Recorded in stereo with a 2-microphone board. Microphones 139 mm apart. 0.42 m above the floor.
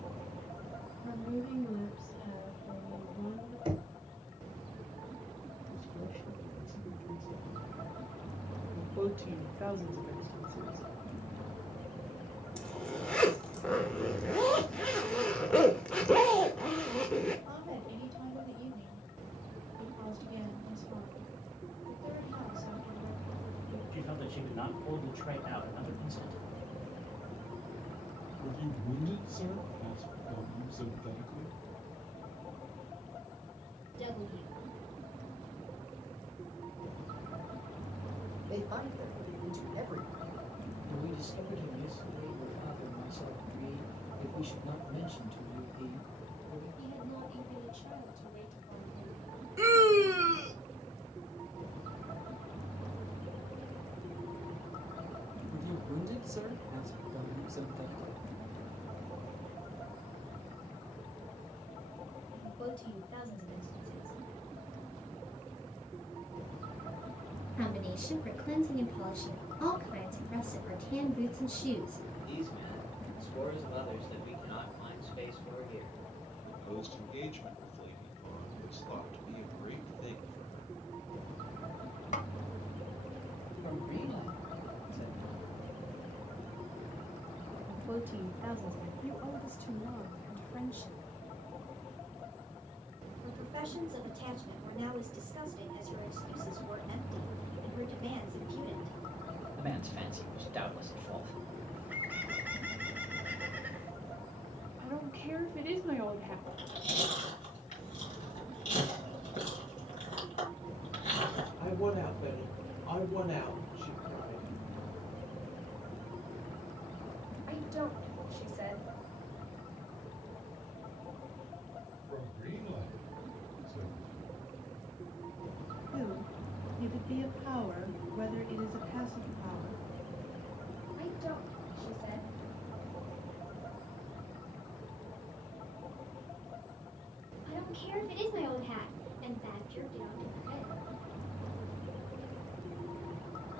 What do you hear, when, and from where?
1.0 s a woman speaking: 60° left (ahead or behind), 2.5 m
3.6 s knocking: 35° right (ahead or behind), 1.2 m
5.7 s a man speaking: 65° left (ahead or behind), 1.9 m
8.6 s a woman speaking: 15° right (ahead or behind), 0.7 m
12.6 s a zipper: 5° left (ahead or behind), 0.8 m
17.5 s a woman speaking: 30° right (ahead or behind), 2.0 m
23.9 s a man speaking: 35° left (ahead or behind), 3 m
28.4 s a man speaking: 10° left (ahead or behind), 3.5 m
34.0 s a woman speaking: 45° left (ahead or behind), 1.0 m
38.5 s a man speaking: 25° right (ahead or behind), 1.7 m
40.9 s a man speaking: 50° left (ahead or behind), 2.5 m
46.8 s a woman speaking: 65° left (ahead or behind), 2.5 m
49.6 s a scream: 25° right (ahead or behind), 1.4 m
55.5 s a man speaking: 20° right (ahead or behind), 1.1 m
62.3 s a woman speaking: 40° left (ahead or behind), 2.5 m
67.6 s a woman speaking: 10° left (ahead or behind), 3.5 m
72.3 s a man speaking: 35° left (ahead or behind), 1.7 m
76.3 s a man speaking: 45° left (ahead or behind), 1.3 m
82.1 s a snare drum: 60° left (ahead or behind), 0.8 m
83.6 s a man speaking: 50° left (ahead or behind), 2.5 m
87.6 s a woman speaking: 15° right (ahead or behind), 0.7 m
89.0 s a woman speaking: 15° left (ahead or behind), 0.8 m
93.2 s a woman speaking: 35° right (ahead or behind), 1.4 m
99.6 s a man speaking: 10° right (ahead or behind), 1.7 m
101.8 s a bird: 10° right (ahead or behind), 0.6 m
104.8 s a woman speaking: 15° right (ahead or behind), 0.8 m
106.5 s chewing: 60° left (ahead or behind), 3.5 m
111.6 s a woman speaking: 45° left (ahead or behind), 1.7 m
117.5 s a woman speaking: 25° right (ahead or behind), 1.8 m
122.1 s a man speaking: 55° left (ahead or behind), 4 m
125.9 s a woman speaking: 5° right (ahead or behind), 2 m
131.0 s a woman speaking: 30° left (ahead or behind), 2.0 m
137.4 s a woman speaking: 45° left (ahead or behind), 3 m